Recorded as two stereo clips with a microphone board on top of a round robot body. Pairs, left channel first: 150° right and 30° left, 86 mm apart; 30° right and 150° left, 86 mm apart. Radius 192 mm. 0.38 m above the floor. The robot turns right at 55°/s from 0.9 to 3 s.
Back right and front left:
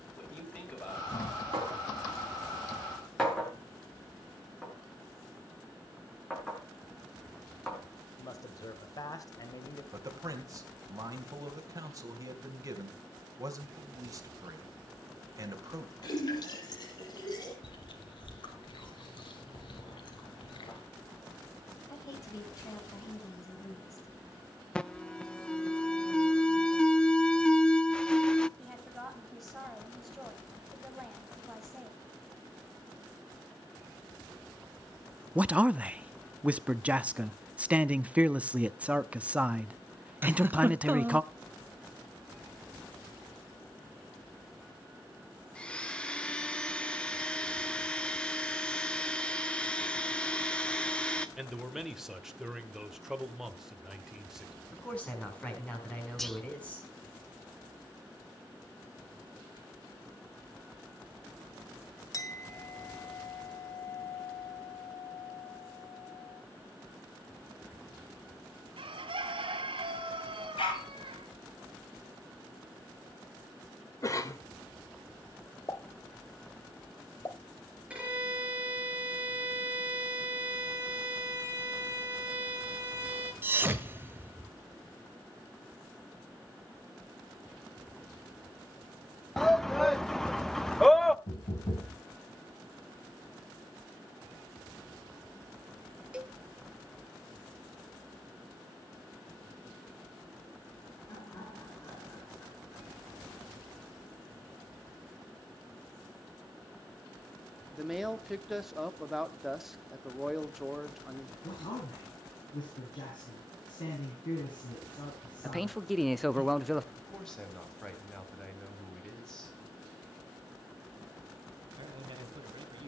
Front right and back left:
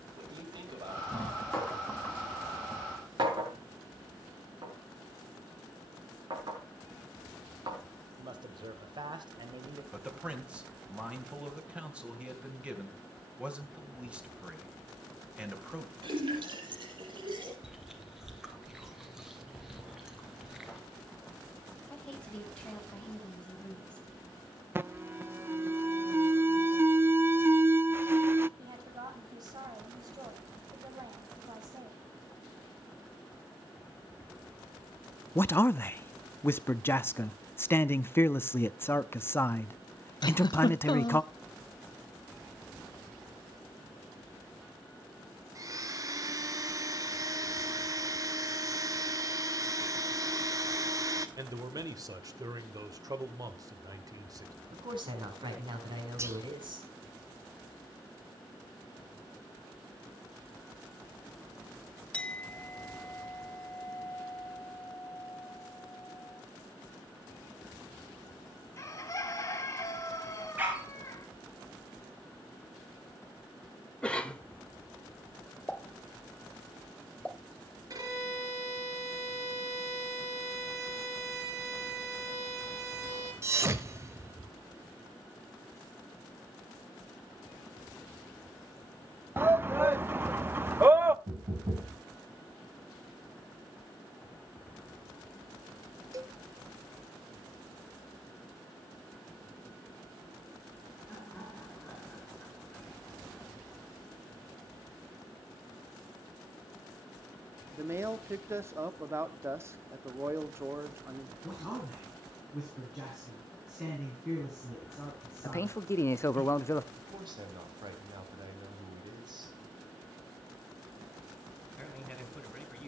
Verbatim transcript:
What do you think about it? He must observe the fast and maybe the... But the prince, mindful of the counsel he had been given, wasn't the least afraid, and approached. I hate to be trailed by Indians and Greeks. He had forgotten through sorrow and his joy that the land would lie safe. What are they? Whispered Jaska, standing fearlessly at Sarka's side. Interplanetary co- And there were many such during those troubled months in nineteen sixty. Of course I'm not frightened now that I know who it is. The mail picked us up about dusk at the Royal George on... What are they? Whispered Jaska, standing fearlessly at Sarka's side. A painful giddiness overwhelmed Villa. Of course I'm not frightened now that I know who it is. Apparently I didn't put it right for you.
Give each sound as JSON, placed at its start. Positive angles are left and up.
{"t": 0.1, "sound": "a man speaking", "azimuth_deg": 140, "distance_m": 5.0}
{"t": 1.5, "sound": "a clink", "azimuth_deg": 45, "distance_m": 5.0}
{"t": 8.2, "sound": "a man speaking", "azimuth_deg": 170, "distance_m": 2.5}
{"t": 9.9, "sound": "a man speaking", "azimuth_deg": 75, "distance_m": 2.5}
{"t": 16.0, "sound": "a splash", "azimuth_deg": 170, "distance_m": 5.0}
{"t": 17.6, "sound": "chewing", "azimuth_deg": -125, "distance_m": 1.9}
{"t": 21.9, "sound": "a woman speaking", "azimuth_deg": -105, "distance_m": 4.0}
{"t": 24.8, "sound": "an alarm", "azimuth_deg": 145, "distance_m": 0.7}
{"t": 28.6, "sound": "a woman speaking", "azimuth_deg": 120, "distance_m": 4.0}
{"t": 35.4, "sound": "a man speaking", "azimuth_deg": -25, "distance_m": 0.8}
{"t": 40.2, "sound": "a giggle", "azimuth_deg": -30, "distance_m": 0.8}
{"t": 45.5, "sound": "a blender", "azimuth_deg": 135, "distance_m": 1.5}
{"t": 51.4, "sound": "a man speaking", "azimuth_deg": 115, "distance_m": 2.0}
{"t": 54.7, "sound": "a man speaking", "azimuth_deg": 135, "distance_m": 6.0}
{"t": 56.2, "sound": "whispering", "azimuth_deg": 125, "distance_m": 0.9}
{"t": 62.1, "sound": "a clink", "azimuth_deg": -105, "distance_m": 1.4}
{"t": 68.8, "sound": "a bird", "azimuth_deg": 25, "distance_m": 1.5}
{"t": 70.6, "sound": "a dog barking", "azimuth_deg": -140, "distance_m": 4.5}
{"t": 74.0, "sound": "a cough", "azimuth_deg": -105, "distance_m": 1.8}
{"t": 75.7, "sound": "a pop", "azimuth_deg": -105, "distance_m": 1.0}
{"t": 77.9, "sound": "a violin", "azimuth_deg": 105, "distance_m": 3.5}
{"t": 83.4, "sound": "a thud", "azimuth_deg": 95, "distance_m": 1.1}
{"t": 89.4, "sound": "a shout", "azimuth_deg": 125, "distance_m": 0.8}
{"t": 91.3, "sound": "knocking", "azimuth_deg": 175, "distance_m": 2.5}
{"t": 96.1, "sound": "a cowbell", "azimuth_deg": 105, "distance_m": 1.2}
{"t": 101.1, "sound": "laughter", "azimuth_deg": -105, "distance_m": 8.5}
{"t": 107.8, "sound": "a man speaking", "azimuth_deg": 115, "distance_m": 1.4}
{"t": 111.4, "sound": "a man speaking", "azimuth_deg": -125, "distance_m": 5.0}
{"t": 115.4, "sound": "a man speaking", "azimuth_deg": -60, "distance_m": 0.9}
{"t": 116.9, "sound": "a man speaking", "azimuth_deg": 125, "distance_m": 3.5}
{"t": 121.8, "sound": "a man speaking", "azimuth_deg": 50, "distance_m": 3.5}